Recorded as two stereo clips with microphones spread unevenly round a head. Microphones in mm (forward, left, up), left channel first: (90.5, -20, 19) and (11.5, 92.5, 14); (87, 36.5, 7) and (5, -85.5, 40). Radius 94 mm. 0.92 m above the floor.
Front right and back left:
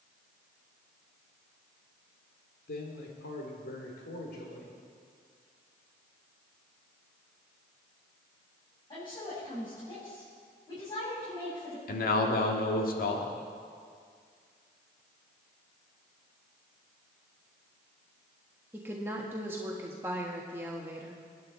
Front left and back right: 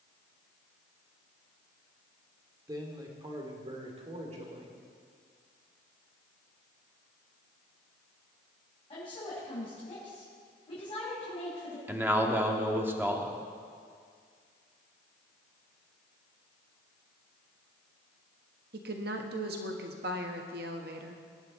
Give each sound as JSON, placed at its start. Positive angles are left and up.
{"t": 2.7, "sound": "a man speaking", "azimuth_deg": -55, "distance_m": 2.5}
{"t": 8.9, "sound": "a woman speaking", "azimuth_deg": 0, "distance_m": 6.0}
{"t": 11.9, "sound": "a man speaking", "azimuth_deg": -45, "distance_m": 1.7}
{"t": 18.7, "sound": "a woman speaking", "azimuth_deg": -160, "distance_m": 1.3}